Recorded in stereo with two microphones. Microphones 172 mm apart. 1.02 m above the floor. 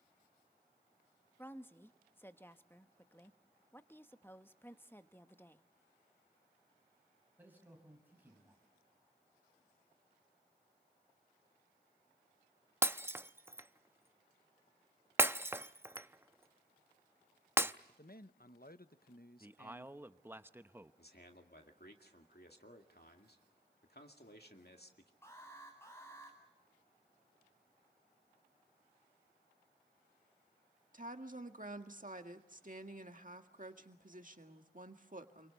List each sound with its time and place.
1.4 s a woman speaking: 15° left (ahead or behind), 1.0 m
7.4 s a man speaking: 10° right (ahead or behind), 6.5 m
12.8 s breaking glass: 15° right (ahead or behind), 0.6 m
17.9 s a man speaking: 60° left (ahead or behind), 0.9 m
19.4 s a man speaking: 10° right (ahead or behind), 0.9 m
21.0 s a man speaking: 70° left (ahead or behind), 2 m
25.2 s an alarm: 15° left (ahead or behind), 8.5 m
30.9 s a woman speaking: 50° right (ahead or behind), 1.8 m